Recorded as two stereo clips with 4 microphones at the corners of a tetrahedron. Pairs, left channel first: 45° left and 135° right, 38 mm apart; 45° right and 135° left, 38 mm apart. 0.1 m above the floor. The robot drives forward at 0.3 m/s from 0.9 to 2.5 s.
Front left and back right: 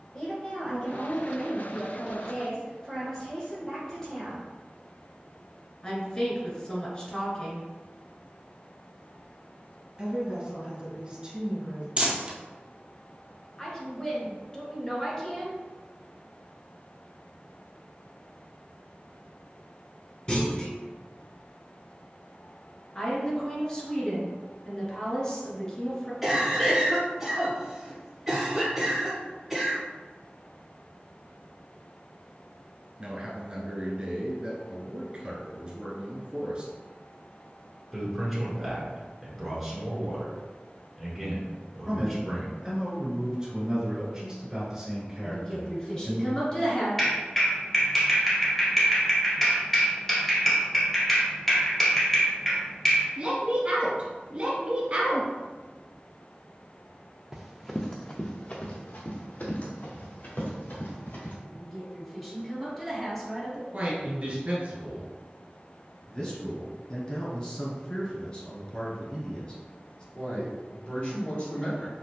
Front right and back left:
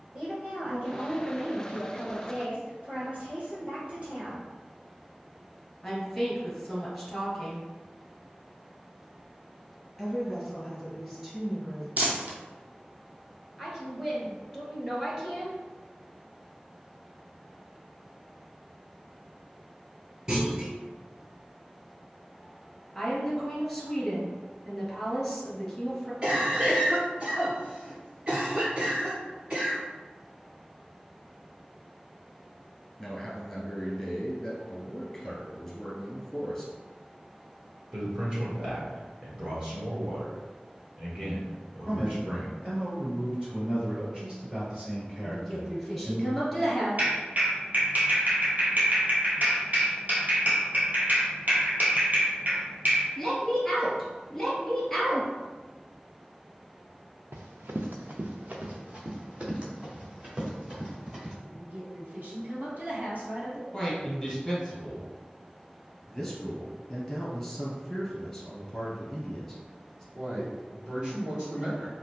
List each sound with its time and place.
0.1 s a woman speaking: 80° left, 1.9 m; by 4.5 s 105° left, 1.9 m
5.8 s a woman speaking: 40° left, 1.2 m
10.0 s a woman speaking: 140° right, 1.2 m
12.0 s crumpling: 165° left, 0.8 m
13.6 s a woman speaking: 80° left, 1.1 m
20.3 s a clunk: 90° left, 0.9 m
22.9 s a woman speaking: 45° left, 1.2 m
26.2 s a cough: 150° left, 1.5 m
33.0 s a man speaking: 115° right, 1.3 m
37.9 s a man speaking: 140° left, 1.2 m
41.9 s a man speaking: 170° left, 1.9 m
45.2 s a woman speaking: 30° left, 1.3 m
47.0 s a clap: 125° left, 1.5 m
53.2 s a woman speaking: 125° right, 1.2 m
57.3 s running footsteps: 145° left, 0.6 m; by 61.3 s 65° left, 2.5 m
61.5 s a woman speaking: 125° left, 1.7 m
63.7 s a man speaking: 145° right, 1.6 m
66.1 s a man speaking: 30° left, 1.3 m
70.1 s a man speaking: 70° left, 2.0 m